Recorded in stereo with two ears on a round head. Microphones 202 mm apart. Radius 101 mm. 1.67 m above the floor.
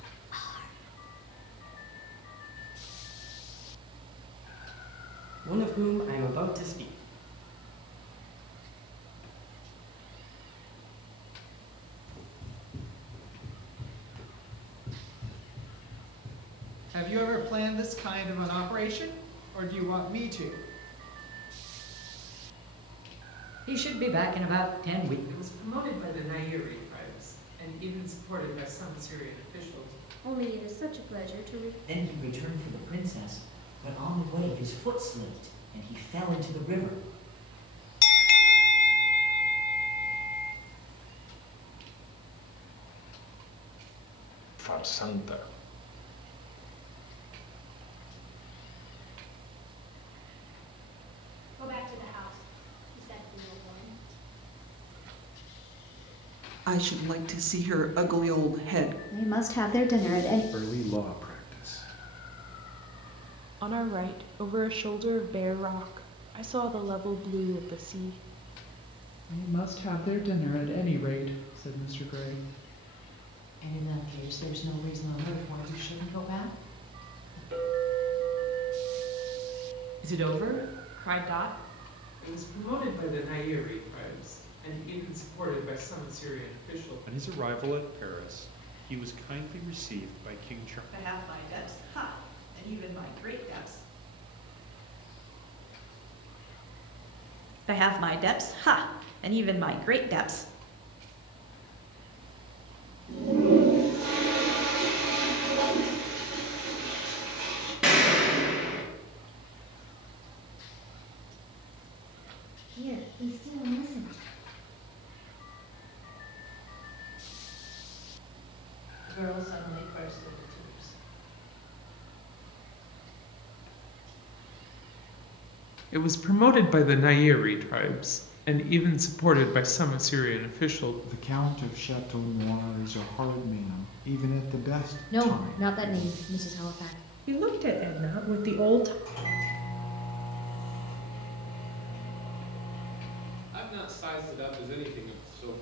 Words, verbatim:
one of whom I am about to speak. Have you ever planned this kind of an operation, or do you want me to? He should be back in about ten weeks. It was promoted by the Nairi tribes, and even supported by some Syrian officials. Only it is such a pleasure to read. Then he returned for the princess, but on the way his foot slipped, and he fell into the river. Farsanta. Go back to the house, he said to the old woman. I should like to see her ugly old head. They must have their dinner at eight. Early law practice. On our right, over a shoulder of bare rock, I saw the level blue of the sea. They must have their dinner at any rate, said Mister Gray. And in that case, there's no reason on earth why we shouldn't go back. Is it over? Cried Dot. It was promoted by the Nairi tribes, and even supported by some Syrian officials. On his arrival at Paris, he was kindly received by King Charles. I have my debts, ha, and even my great debts. I have my debts, ha, and even my great debts. Here, be still and listen. The girl suddenly burst into tears. It was promoted by the Nairi tribes, and even supported by some Assyrian officials. The Count of Chateau Noir is a hard man, even at the best no, time. No, not that name, Missus Halifax. He looked at Edna with the old... I've not sized it up as anything of so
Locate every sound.
0.3 s whispering: 35° left (ahead or behind), 0.5 m
5.5 s a man speaking: 35° right (ahead or behind), 1.4 m
12.1 s footsteps: 10° left (ahead or behind), 3.5 m; by 16.8 s 30° right (ahead or behind), 2.0 m
16.9 s a woman speaking: 65° right (ahead or behind), 1.2 m
23.7 s a man speaking: 45° right (ahead or behind), 1.1 m
25.3 s a woman speaking: 60° right (ahead or behind), 4.5 m
30.2 s a woman speaking: 45° right (ahead or behind), 1.2 m
31.9 s a man speaking: 45° right (ahead or behind), 4 m
38.0 s a bell: 75° left (ahead or behind), 0.6 m
44.6 s a man speaking: 65° left (ahead or behind), 0.8 m
51.6 s a woman speaking: 35° right (ahead or behind), 2.5 m
56.7 s a woman speaking: 60° right (ahead or behind), 0.9 m
59.1 s a woman speaking: 10° left (ahead or behind), 1.0 m
60.5 s a man speaking: 10° left (ahead or behind), 0.7 m
63.6 s a woman speaking: 25° right (ahead or behind), 0.6 m
69.3 s a woman speaking: 30° left (ahead or behind), 0.9 m
73.6 s a woman speaking: 75° left (ahead or behind), 1.8 m
77.5 s a clink: 50° right (ahead or behind), 2.5 m
80.0 s a woman speaking: 55° right (ahead or behind), 1.4 m
82.2 s a woman speaking: 55° left (ahead or behind), 3 m
87.1 s a man speaking: 35° right (ahead or behind), 0.9 m
90.9 s a woman speaking: 65° right (ahead or behind), 2.5 m
97.7 s a woman speaking: 55° right (ahead or behind), 0.9 m
103.1 s a toilet flushing: 50° right (ahead or behind), 3.5 m
107.8 s an explosion: 5° right (ahead or behind), 4 m
112.7 s a woman speaking: 30° right (ahead or behind), 1.3 m
119.1 s a woman speaking: 75° left (ahead or behind), 4 m
125.9 s a woman speaking: 40° left (ahead or behind), 0.6 m
131.0 s a man speaking: 75° left (ahead or behind), 0.6 m
135.1 s a woman speaking: 20° left (ahead or behind), 0.8 m
137.3 s a woman speaking: 45° right (ahead or behind), 1.2 m
139.1 s a microwave: 20° left (ahead or behind), 4 m
143.5 s a man speaking: 45° right (ahead or behind), 2 m